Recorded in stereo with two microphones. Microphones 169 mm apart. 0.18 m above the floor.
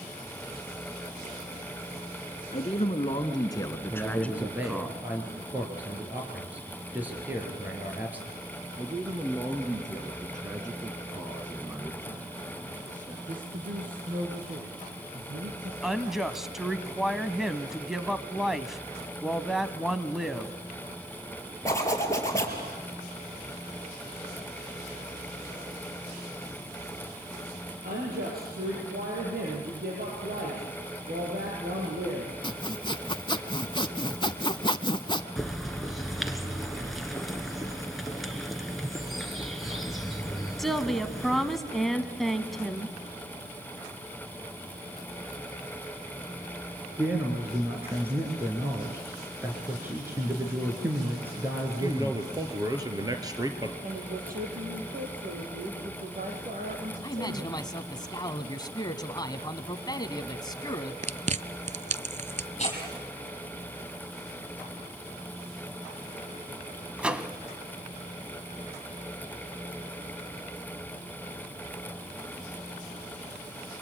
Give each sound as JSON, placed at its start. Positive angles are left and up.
{"t": 2.5, "sound": "a man speaking", "side_deg": 40, "distance_m": 1.8}
{"t": 3.9, "sound": "a man speaking", "side_deg": -10, "distance_m": 3.5}
{"t": 8.8, "sound": "a man speaking", "side_deg": -15, "distance_m": 2.0}
{"t": 13.3, "sound": "a man speaking", "side_deg": -55, "distance_m": 3.0}
{"t": 15.8, "sound": "a woman speaking", "side_deg": 0, "distance_m": 1.1}
{"t": 21.6, "sound": "a zipper", "side_deg": 20, "distance_m": 4.5}
{"t": 27.8, "sound": "a woman speaking", "side_deg": -65, "distance_m": 6.5}
{"t": 32.4, "sound": "sawing", "side_deg": 30, "distance_m": 0.7}
{"t": 35.4, "sound": "a bird", "side_deg": 0, "distance_m": 1.8}
{"t": 40.6, "sound": "a woman speaking", "side_deg": 0, "distance_m": 1.3}
{"t": 47.0, "sound": "a man speaking", "side_deg": -10, "distance_m": 3.0}
{"t": 51.8, "sound": "a man speaking", "side_deg": -20, "distance_m": 3.0}
{"t": 53.8, "sound": "a woman speaking", "side_deg": -60, "distance_m": 5.0}
{"t": 57.0, "sound": "a man speaking", "side_deg": 25, "distance_m": 1.1}
{"t": 61.0, "sound": "chewing", "side_deg": -45, "distance_m": 0.5}
{"t": 62.6, "sound": "tearing paper", "side_deg": 40, "distance_m": 4.5}
{"t": 67.0, "sound": "a microwave", "side_deg": -5, "distance_m": 1.0}